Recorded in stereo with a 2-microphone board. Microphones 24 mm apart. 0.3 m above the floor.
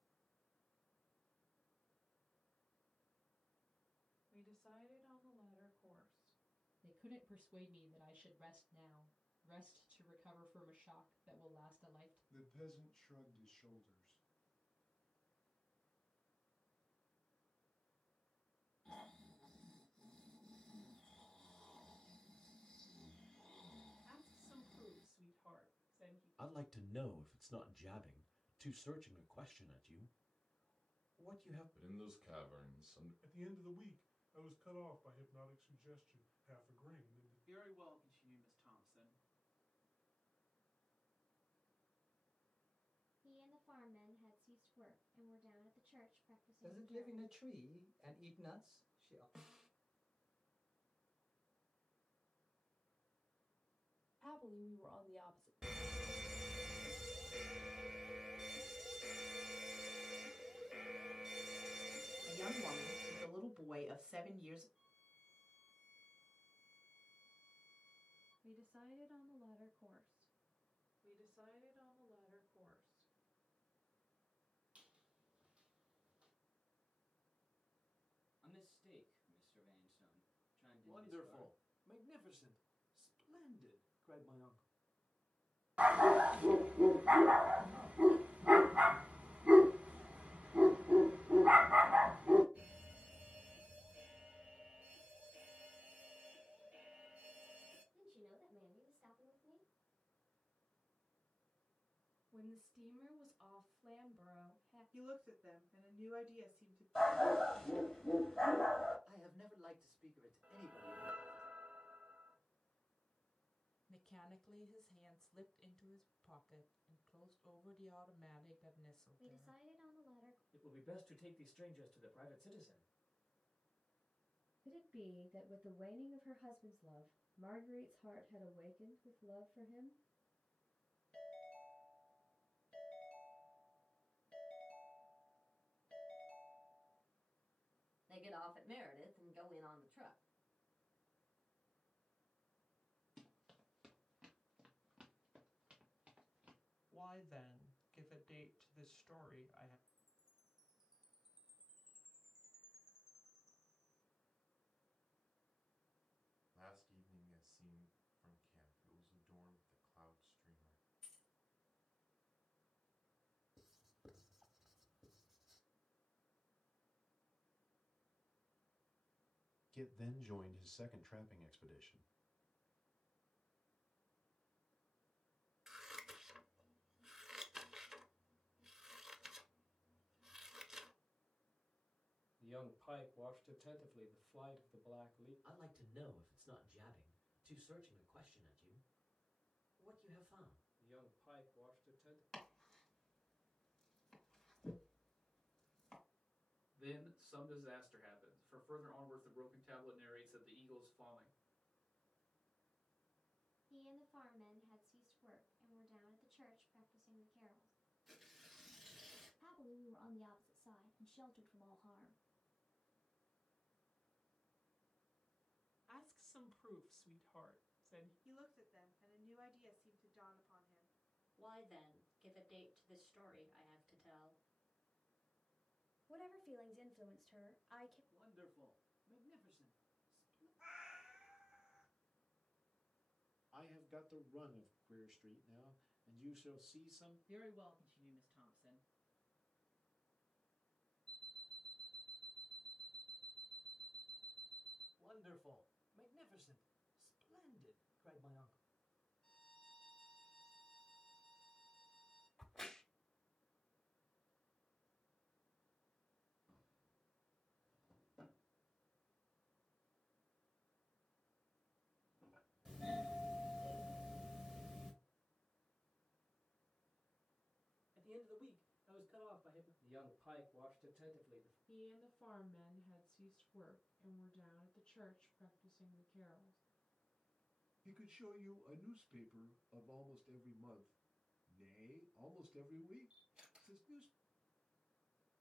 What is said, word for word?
We decided on the latter course. They couldn't persuade me that I should rest now. Rest to recover from a shock that will last a lifetime. The peasant shrugged his shoulders. Ask some food, sweetheart, said he. I'd like to know if it's not jabbing, too searching a question at you. What you have... But in those caverns... Under... At the end of the week, I was cut off by hypnotic suggestion, half a grain. And... Very well, continued Miss Thompson. He and the farmmen had ceased work and were down at the church practicing. Does it live in a tree and eat nuts? She Happily, we were on the opposite. A young woman with a little boy of seven years. We decided on the latter course. We decided on the latter course. A mistake, Mister Vanstone. Chimed in. Wonderful. Magnificent. Splendid, cried my uncle. Didn't you know that Mandy was stopping with me? When the steamer was off Flamborough, he looked at them, and a new idea seemed to... I have never liked to speak of it to anybody. Mechanically, his hand slipped into his pocket and closed over the automatic that nestled there. We decided on the latter... It will be best to take these strangers to the private citizen. Could it be that with the waning of her husband's love, Marguerite's heart had awakened with love for him? They get off at Meredith and go in on the truck. Why then give a date to this story I have? Last evening as seen from camp, it was adorned with a cloud streamer. Kit then joined his second trapping expedition. The young Pike watched attentively the flight of the black leaf. I'd like to know if it's not jabbing, too searching a question at you. What you have found? The young Pike watched attentively. Then some disaster happened. For further onwards, the broken tablet narrates that the eagle is falling. He and the farmmen had ceased work and were down at the church practicing the carols. Happily, we were on the opposite side and sheltered from all harm. Ask some proof, sweetheart, said he. He looked at them, and a new idea seemed to dawn upon him. Why then give a date to this story I have to tell? Whatever feelings influenced her, I can... Wonderful. Magnificent. I have got the run of Queer Street now, and you shall see some... Very well, continued Miss Thompson. Wonderful. Magnificent. Splendid, cried my uncle. At the end of the week, I was cut off by him. The young Pike watched attentively. He and the farmmen had ceased work and were down at the church practicing the carols. He could show you a newspaper of almost every month, nay, almost every week. This news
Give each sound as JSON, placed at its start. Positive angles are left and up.
{"t": 4.3, "sound": "a woman speaking", "side_deg": 20, "distance_m": 1.5}
{"t": 6.8, "sound": "a woman speaking", "side_deg": -60, "distance_m": 3.5}
{"t": 12.3, "sound": "a man speaking", "side_deg": 30, "distance_m": 1.8}
{"t": 18.9, "sound": "snoring", "side_deg": 25, "distance_m": 1.4}
{"t": 24.1, "sound": "a woman speaking", "side_deg": -15, "distance_m": 1.7}
{"t": 26.4, "sound": "a man speaking", "side_deg": 10, "distance_m": 0.9}
{"t": 31.8, "sound": "a man speaking", "side_deg": -25, "distance_m": 1.1}
{"t": 33.2, "sound": "a man speaking", "side_deg": -25, "distance_m": 1.3}
{"t": 37.5, "sound": "a woman speaking", "side_deg": -15, "distance_m": 2.5}
{"t": 43.2, "sound": "a woman speaking", "side_deg": -60, "distance_m": 3.0}
{"t": 46.6, "sound": "a man speaking", "side_deg": -20, "distance_m": 1.1}
{"t": 49.4, "sound": "a snare drum", "side_deg": -20, "distance_m": 0.6}
{"t": 54.2, "sound": "a woman speaking", "side_deg": 15, "distance_m": 1.0}
{"t": 55.6, "sound": "an alarm", "side_deg": -10, "distance_m": 0.6}
{"t": 62.3, "sound": "a woman speaking", "side_deg": -35, "distance_m": 1.2}
{"t": 64.8, "sound": "a violin", "side_deg": -30, "distance_m": 3.0}
{"t": 68.4, "sound": "a woman speaking", "side_deg": -50, "distance_m": 3.0}
{"t": 71.0, "sound": "a woman speaking", "side_deg": -40, "distance_m": 4.0}
{"t": 74.8, "sound": "a squeak", "side_deg": -50, "distance_m": 1.6}
{"t": 78.4, "sound": "a man speaking", "side_deg": -10, "distance_m": 1.9}
{"t": 80.8, "sound": "a man speaking", "side_deg": -15, "distance_m": 1.7}
{"t": 85.8, "sound": "a dog barking", "side_deg": -75, "distance_m": 0.8}
{"t": 92.5, "sound": "an alarm", "side_deg": -45, "distance_m": 3.0}
{"t": 97.9, "sound": "a woman speaking", "side_deg": -35, "distance_m": 1.7}
{"t": 102.3, "sound": "a woman speaking", "side_deg": -20, "distance_m": 1.6}
{"t": 104.9, "sound": "a woman speaking", "side_deg": -45, "distance_m": 3.5}
{"t": 107.0, "sound": "a dog barking", "side_deg": 10, "distance_m": 2.5}
{"t": 109.1, "sound": "a man speaking", "side_deg": -35, "distance_m": 3.5}
{"t": 110.4, "sound": "a whoosh", "side_deg": -80, "distance_m": 0.8}
{"t": 113.9, "sound": "a woman speaking", "side_deg": 20, "distance_m": 1.1}
{"t": 119.2, "sound": "a woman speaking", "side_deg": -15, "distance_m": 0.9}
{"t": 120.5, "sound": "a man speaking", "side_deg": 5, "distance_m": 1.8}
{"t": 124.7, "sound": "a woman speaking", "side_deg": -60, "distance_m": 3.0}
{"t": 131.1, "sound": "a ringtone", "side_deg": 40, "distance_m": 2.5}
{"t": 138.1, "sound": "a woman speaking", "side_deg": -50, "distance_m": 2.5}
{"t": 143.2, "sound": "running footsteps", "side_deg": 5, "distance_m": 1.3}
{"t": 146.9, "sound": "a woman speaking", "side_deg": 30, "distance_m": 1.0}
{"t": 149.9, "sound": "a chime", "side_deg": -20, "distance_m": 1.2}
{"t": 156.6, "sound": "a man speaking", "side_deg": -15, "distance_m": 1.4}
{"t": 161.0, "sound": "keys jangling", "side_deg": 20, "distance_m": 0.9}
{"t": 163.6, "sound": "writing", "side_deg": -15, "distance_m": 0.8}
{"t": 169.7, "sound": "a man speaking", "side_deg": 25, "distance_m": 0.9}
{"t": 175.7, "sound": "scissors", "side_deg": -20, "distance_m": 0.5}
{"t": 182.4, "sound": "a man speaking", "side_deg": 0, "distance_m": 1.4}
{"t": 185.4, "sound": "a man speaking", "side_deg": -40, "distance_m": 4.0}
{"t": 190.8, "sound": "a man speaking", "side_deg": -15, "distance_m": 1.9}
{"t": 192.3, "sound": "chopping", "side_deg": 20, "distance_m": 2.0}
{"t": 196.8, "sound": "a man speaking", "side_deg": -40, "distance_m": 4.0}
{"t": 203.7, "sound": "a woman speaking", "side_deg": -10, "distance_m": 2.0}
{"t": 208.1, "sound": "tearing paper", "side_deg": -5, "distance_m": 1.5}
{"t": 209.4, "sound": "a woman speaking", "side_deg": 30, "distance_m": 2.0}
{"t": 215.9, "sound": "a woman speaking", "side_deg": 15, "distance_m": 1.0}
{"t": 218.2, "sound": "a woman speaking", "side_deg": -25, "distance_m": 1.8}
{"t": 221.4, "sound": "a woman speaking", "side_deg": -20, "distance_m": 3.0}
{"t": 226.1, "sound": "a woman speaking", "side_deg": 5, "distance_m": 1.0}
{"t": 228.1, "sound": "a man speaking", "side_deg": -25, "distance_m": 4.0}
{"t": 230.6, "sound": "a cat meowing", "side_deg": -25, "distance_m": 1.5}
{"t": 233.5, "sound": "a man speaking", "side_deg": -15, "distance_m": 1.3}
{"t": 237.3, "sound": "a woman speaking", "side_deg": -60, "distance_m": 2.5}
{"t": 241.1, "sound": "an alarm clock", "side_deg": 45, "distance_m": 1.0}
{"t": 245.0, "sound": "a man speaking", "side_deg": -15, "distance_m": 0.9}
{"t": 249.2, "sound": "a violin", "side_deg": 35, "distance_m": 2.0}
{"t": 252.4, "sound": "a crack", "side_deg": 25, "distance_m": 0.8}
{"t": 256.5, "sound": "a drawer", "side_deg": -10, "distance_m": 2.5}
{"t": 262.6, "sound": "a doorbell", "side_deg": -20, "distance_m": 2.0}
{"t": 267.9, "sound": "a man speaking", "side_deg": -35, "distance_m": 3.5}
{"t": 269.8, "sound": "a man speaking", "side_deg": -35, "distance_m": 2.0}
{"t": 271.7, "sound": "a woman speaking", "side_deg": 40, "distance_m": 1.8}
{"t": 277.9, "sound": "a man speaking", "side_deg": -35, "distance_m": 1.3}
{"t": 283.1, "sound": "a camera shutter", "side_deg": -30, "distance_m": 3.5}